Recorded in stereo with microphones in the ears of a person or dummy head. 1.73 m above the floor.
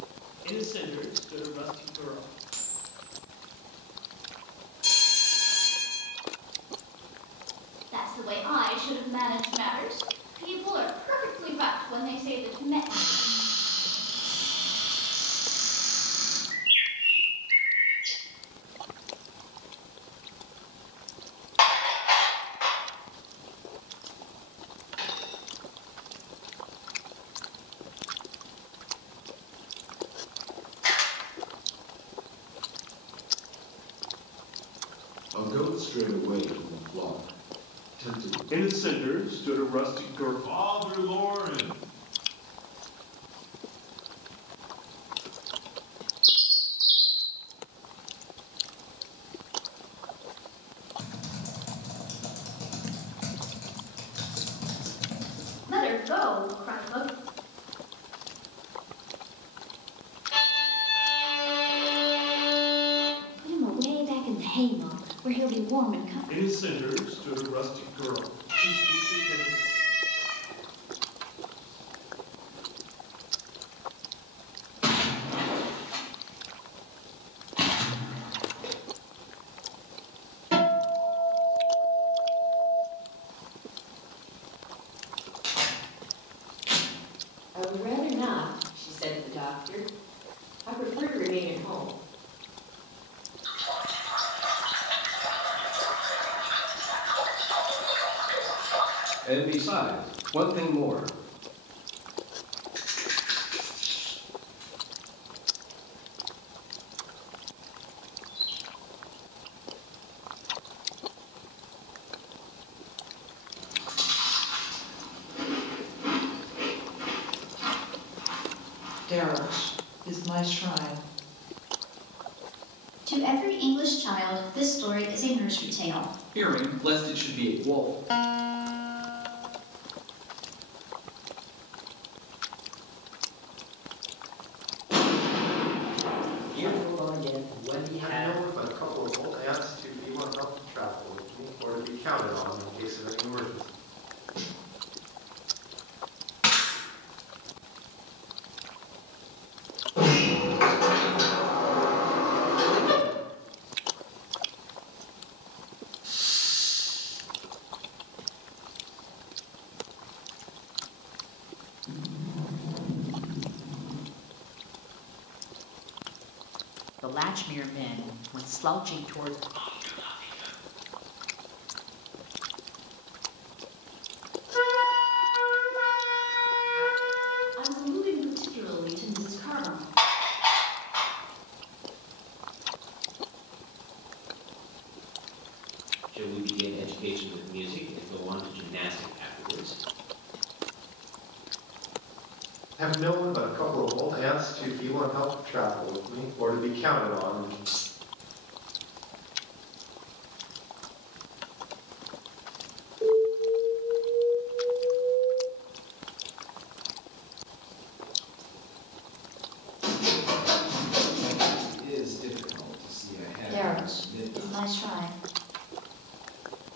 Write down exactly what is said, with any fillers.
Any scissors to the rusty furrow. That's the way I should have managed matters. People are perfectly right when they say that men... A goat strayed away from the flock, tempted. In the center stood a rusty girl. Father Lauren! Let her go, cried Hook. Put him away back in the haymow, where he'll be warm and comfortable. In his center stood a rusty girl. I would rather not, she said to the doctor. I prefer to remain at home. And besides, one thing more. Darrow's is my shrine. To every English child, this story is a nursery tale. Fearing lest it should be a wolf. When he had... I know with a couple of old aunts to be more help to travel with me, or to be counted on in case of any emergency. The Latchmere men went slouching towards I was alluding particularly to Missus Carbuncle. Shall we begin education with music and go on to gymnastic afterwards? I have no one but a couple of old aunts too feeble and help to travel with me, or to be counted on. It is difficult to see ahead. Darrow's is my shrine.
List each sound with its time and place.
0.4 s a man speaking: 45° left (ahead or behind), 1.0 m
2.5 s a camera shutter: 30° right (ahead or behind), 0.8 m
4.8 s a bell: 20° left (ahead or behind), 1.4 m
7.9 s a woman speaking: 40° right (ahead or behind), 1.1 m
12.9 s a cupboard door: 80° right, 1.2 m
16.5 s a bird: 20° right (ahead or behind), 0.5 m
21.6 s dishes clattering: 45° left (ahead or behind), 1.0 m
25.0 s a dropped coin: 45° right (ahead or behind), 1.3 m
30.8 s a camera shutter: 55° left (ahead or behind), 1.1 m
35.3 s a man speaking: 35° right (ahead or behind), 1.1 m
38.5 s a man speaking: 20° left (ahead or behind), 0.9 m
40.4 s a man speaking: 70° right (ahead or behind), 1.8 m
46.2 s a bird: 70° right (ahead or behind), 0.6 m
51.0 s typing on a keyboard: 55° left (ahead or behind), 0.7 m
55.7 s a woman speaking: 25° left (ahead or behind), 1.5 m
60.3 s a violin: 60° left (ahead or behind), 0.7 m
63.2 s a woman speaking: 40° right (ahead or behind), 0.5 m
66.3 s a man speaking: 90° left, 1.1 m
68.5 s a cat meowing: 35° left (ahead or behind), 1.6 m
74.8 s a splash: 10° right (ahead or behind), 0.8 m
80.5 s a guitar: 30° right (ahead or behind), 1.1 m
85.4 s tearing paper: 30° right (ahead or behind), 0.7 m
87.5 s a woman speaking: 15° right (ahead or behind), 1.8 m
93.4 s a running tap: 40° right (ahead or behind), 1.0 m
99.2 s a man speaking: 10° right (ahead or behind), 0.9 m
102.8 s a crack: 20° left (ahead or behind), 1.4 m
108.3 s a bird: 20° right (ahead or behind), 1.9 m
113.5 s chewing: 20° right (ahead or behind), 1.4 m
119.0 s a woman speaking: 5° left (ahead or behind), 1.1 m
123.1 s a woman speaking: 85° right, 1.9 m
126.3 s a man speaking: 50° right (ahead or behind), 1.1 m
128.1 s a guitar: 45° left (ahead or behind), 0.5 m
134.9 s an explosion: 5° right (ahead or behind), 0.7 m
136.5 s a man speaking: 30° right (ahead or behind), 1.8 m
138.0 s a man speaking: 60° right (ahead or behind), 0.7 m
144.4 s a snare drum: 50° right (ahead or behind), 1.0 m
146.4 s breaking glass: 15° left (ahead or behind), 1.9 m
150.0 s a sliding door: 40° left (ahead or behind), 0.9 m
156.0 s a hiss: 45° right (ahead or behind), 1.1 m
161.9 s a sliding door: 10° left (ahead or behind), 1.9 m
167.0 s a man speaking: 65° left (ahead or behind), 0.5 m
169.5 s whispering: 20° right (ahead or behind), 1.1 m
174.5 s a flute: 20° left (ahead or behind), 0.7 m
177.6 s a woman speaking: 80° right, 1.2 m
180.0 s dishes clattering: 15° left (ahead or behind), 1.8 m
186.1 s a man speaking: 40° right (ahead or behind), 0.7 m
192.8 s a man speaking: 30° left (ahead or behind), 1.4 m
197.7 s a dropped coin: 35° right (ahead or behind), 1.6 m
203.0 s an alarm: 15° right (ahead or behind), 2 m
209.8 s sawing: 5° right (ahead or behind), 1.6 m
211.7 s a man speaking: 45° right (ahead or behind), 0.9 m
213.5 s a woman speaking: 20° right (ahead or behind), 0.5 m